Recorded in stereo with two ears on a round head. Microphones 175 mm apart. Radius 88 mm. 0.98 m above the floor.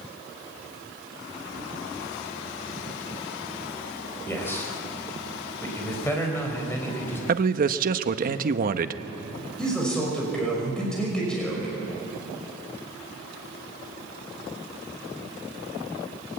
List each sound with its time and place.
4.3 s a man speaking: 10° left (ahead or behind), 4 m
7.3 s a man speaking: 45° right (ahead or behind), 1.0 m
9.6 s a man speaking: 5° left (ahead or behind), 5.5 m